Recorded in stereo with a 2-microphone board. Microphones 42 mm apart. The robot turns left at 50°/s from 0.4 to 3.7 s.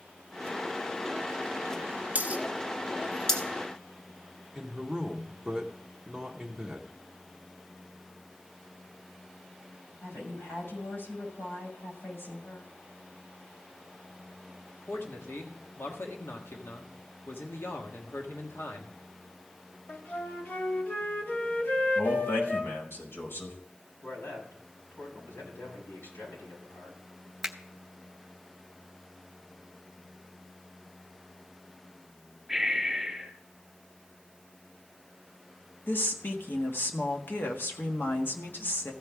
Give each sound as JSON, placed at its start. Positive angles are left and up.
{"t": 2.1, "sound": "a dropped coin", "side_deg": -40, "distance_m": 1.9}
{"t": 4.5, "sound": "a man speaking", "side_deg": -5, "distance_m": 1.1}
{"t": 10.0, "sound": "a woman speaking", "side_deg": 75, "distance_m": 5.5}
{"t": 14.9, "sound": "a man speaking", "side_deg": 75, "distance_m": 1.5}
{"t": 19.9, "sound": "a flute", "side_deg": 50, "distance_m": 2.0}
{"t": 21.9, "sound": "a man speaking", "side_deg": 85, "distance_m": 5.0}
{"t": 24.0, "sound": "a man speaking", "side_deg": 75, "distance_m": 7.5}
{"t": 27.4, "sound": "a finger snap", "side_deg": -5, "distance_m": 1.0}
{"t": 32.5, "sound": "breathing", "side_deg": -10, "distance_m": 3.0}
{"t": 35.9, "sound": "a woman speaking", "side_deg": 60, "distance_m": 1.5}